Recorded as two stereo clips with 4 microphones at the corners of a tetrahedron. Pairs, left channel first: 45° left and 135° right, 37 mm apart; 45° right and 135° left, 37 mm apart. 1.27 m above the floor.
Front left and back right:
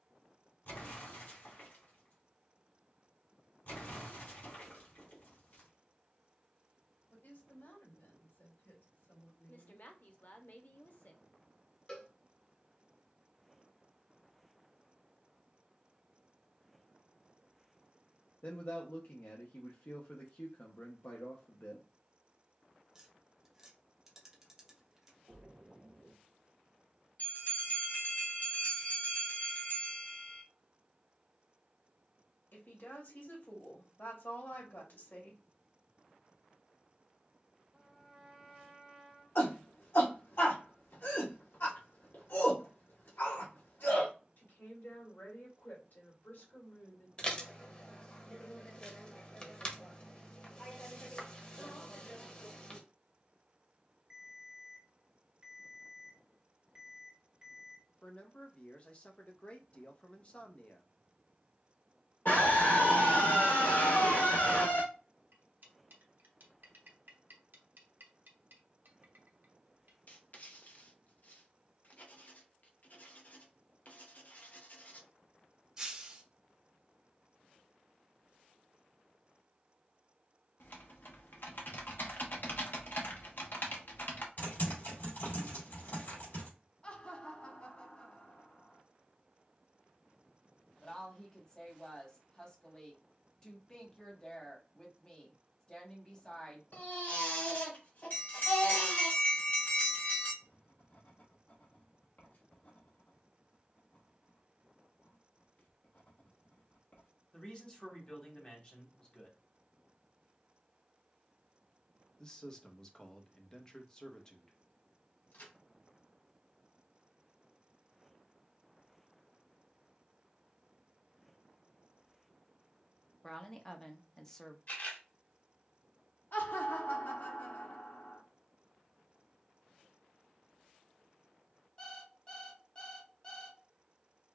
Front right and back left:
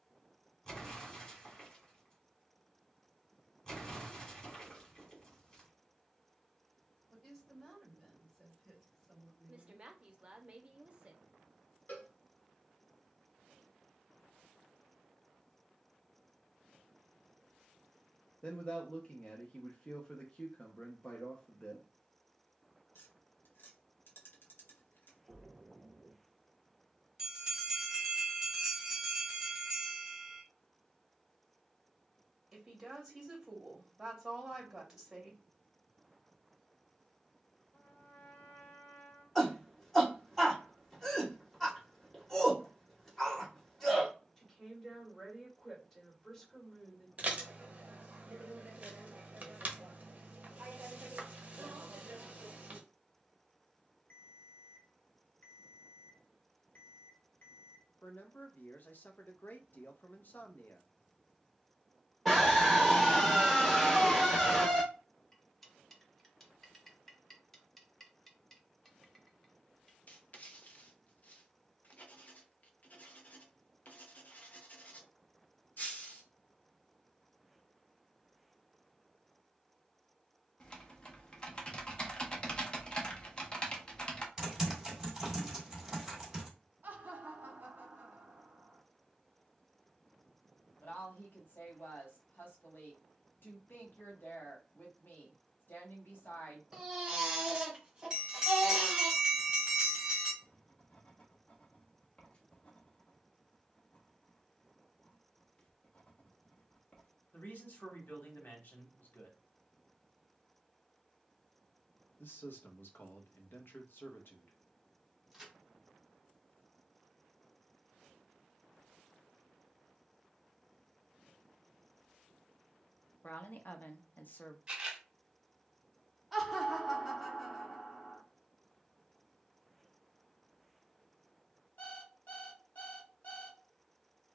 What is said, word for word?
What is the matter, Ben? Said Pitt somewhat weakly. Mister Matthews, lad, maybe he was sick. Then without looking at it, he would feel for the cucumber and bite off a bit. If he does, he's a fool. That's all I've got to say. She came down ready equipped in a brisker mood than For a number of years, I suffered a great deal from insomnia. But all he could say was, huskily, "To think you're there with me, standing beside." The reasons for rebuilding the mansion was good. This system was called indentured servitude. Brown in the oven and serve.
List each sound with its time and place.
0.7 s an explosion: 25° left, 2 m
7.1 s a woman speaking: 50° left, 2.5 m
9.5 s a woman speaking: 75° left, 0.8 m
11.9 s a cowbell: 20° right, 1.1 m
18.4 s a man speaking: 20° left, 0.7 m
22.9 s tapping: 60° right, 0.9 m
25.3 s a splash: 150° right, 1.1 m
27.2 s a bell: 55° left, 3 m
32.5 s a woman speaking: 60° left, 2 m
37.7 s a trumpet: 50° right, 1.2 m
39.4 s a shout: 40° left, 1.9 m
44.4 s a woman speaking: 40° left, 2 m
47.2 s dishes clattering: 95° left, 0.8 m
54.1 s a ringtone: 75° right, 1.0 m
58.0 s a man speaking: 10° right, 0.7 m
62.2 s a scream: 45° left, 2.5 m
65.3 s cutlery clinking: 125° right, 0.8 m
70.1 s writing: straight ahead, 0.7 m
75.8 s breaking glass: 65° right, 1.4 m
80.6 s typing on a keyboard: 20° left, 0.8 m
84.4 s typing on a keyboard: 55° left, 2.5 m
86.8 s laughter: 100° left, 0.9 m
90.8 s a woman speaking: 25° right, 1.3 m
96.7 s a baby crying: 70° left, 2.0 m
98.1 s a bell: 65° left, 1.9 m
100.4 s writing: 15° left, 1.1 m
107.3 s a man speaking: 20° right, 1.3 m
112.2 s a man speaking: 25° right, 0.9 m
115.3 s a crack: 55° left, 1.5 m
123.2 s a woman speaking: 25° right, 0.6 m
124.7 s a camera shutter: 75° left, 1.1 m
126.3 s laughter: 45° left, 0.9 m
131.8 s an alarm clock: 15° right, 1.2 m